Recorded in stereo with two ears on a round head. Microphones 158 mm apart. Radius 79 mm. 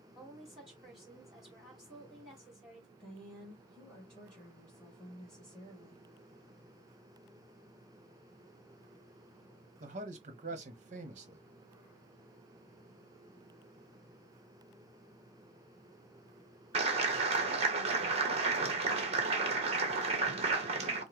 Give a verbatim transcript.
Only such persons as were absolutely necessary to... Diane, you are torturing yourself unnecessarily. The H U D is progressing famously.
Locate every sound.
0.1 s a woman speaking: centre (ahead or behind), 2.5 m
3.0 s a woman speaking: 5° left (ahead or behind), 2 m
9.8 s a man speaking: 45° right (ahead or behind), 1.3 m
16.7 s a clap: 35° right (ahead or behind), 1.2 m